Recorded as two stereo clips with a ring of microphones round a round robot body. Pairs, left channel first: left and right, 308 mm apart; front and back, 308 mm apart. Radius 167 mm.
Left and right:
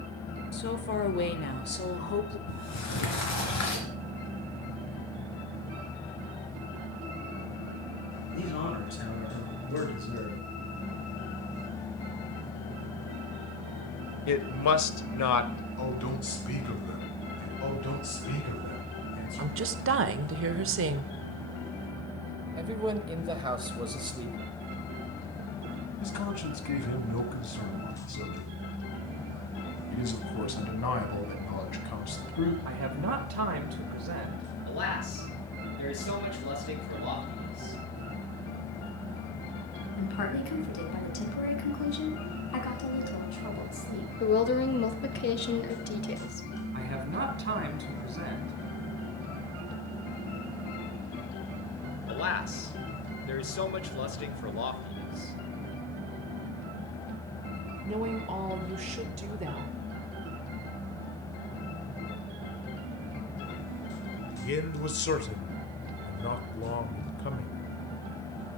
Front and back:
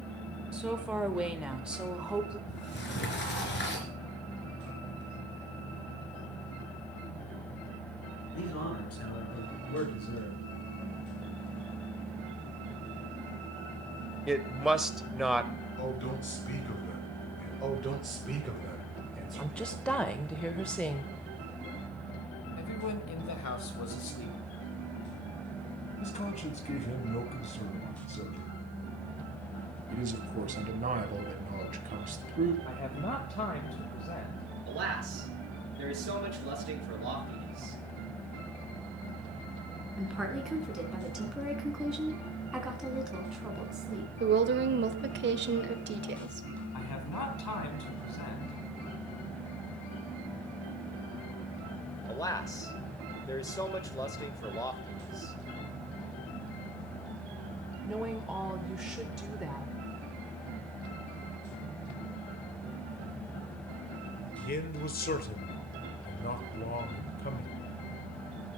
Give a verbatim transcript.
So far away now, so hopeless. These honors, however, were deserved. It must not. Oh, don't speak of them. Oh, don't speak of them. I'm just dying to hear her sing. Everyone in the house was asleep. His conscience gave him no concern on the subject. It is, of course, undeniable that knowledge comes through. I have not time to present. Alas, there is so much lusting for loftiness. And partly comforted by the temporary conclusion, I got a little troubled sleep. Bewildering multiplication of details. I have not time to present. Alas, there is so much lusting for loftiness. Knowing all, you should do that. The end was certain, and not long in coming.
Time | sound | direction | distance
0.5 | a woman speaking | 95° left | 1.5 m
2.5 | a sliding door | 55° left | 3.5 m
8.3 | a man speaking | 40° left | 6 m
14.3 | a woman speaking | 90° left | 1.4 m
15.8 | a man speaking | 50° left | 4 m
17.6 | a man speaking | 90° left | 8.5 m
19.4 | a woman speaking | 85° right | 1.0 m
22.6 | a man speaking | 15° right | 2.0 m
26.0 | a man speaking | 65° left | 3 m
29.9 | a man speaking | 115° left | 2.5 m
32.6 | a man speaking | 65° right | 1.2 m
34.6 | a man speaking | 130° left | 5.5 m
40.0 | a woman speaking | 90° left | 3.5 m
44.2 | a woman speaking | 140° left | 1.4 m
46.7 | a man speaking | 35° right | 3.5 m
52.1 | a man speaking | 75° left | 1.4 m
57.8 | a woman speaking | 95° right | 1.1 m
64.4 | a man speaking | 50° left | 1.3 m